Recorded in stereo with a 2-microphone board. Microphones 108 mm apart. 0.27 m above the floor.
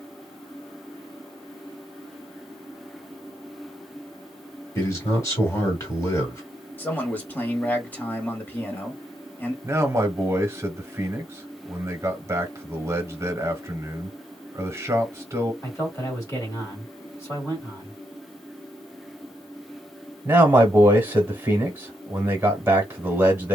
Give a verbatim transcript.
It is not so hard to live. Someone was playing ragtime on the piano, and... Now, my boy, said the Phoenix, when they got back to the ledge that afternoon, are the shops still... I felt that I was getting on, so I went on. Now, my boy, said the Phoenix, when they got back to the ledge that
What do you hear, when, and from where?
4.8 s a man speaking: 30° left (ahead or behind), 1.7 m
6.8 s a man speaking: 15° left (ahead or behind), 0.9 m
9.6 s a man speaking: 30° right (ahead or behind), 1.0 m
15.6 s a man speaking: 30° left (ahead or behind), 1.6 m
20.2 s a man speaking: 20° right (ahead or behind), 1.1 m